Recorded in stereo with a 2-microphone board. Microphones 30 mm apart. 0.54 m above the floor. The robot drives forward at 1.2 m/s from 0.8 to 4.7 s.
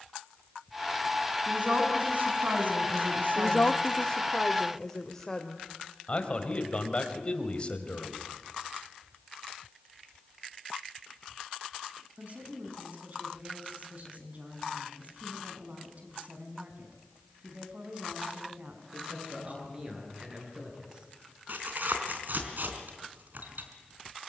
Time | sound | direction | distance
1.5 | a woman speaking | 45° right (ahead or behind) | 5 m
3.4 | a woman speaking | 35° left (ahead or behind) | 0.7 m
6.1 | a man speaking | 35° left (ahead or behind) | 3.5 m
12.2 | a woman speaking | 50° right (ahead or behind) | 5.5 m
18.9 | a man speaking | 30° right (ahead or behind) | 9.5 m
21.5 | tearing paper | 65° right (ahead or behind) | 3.5 m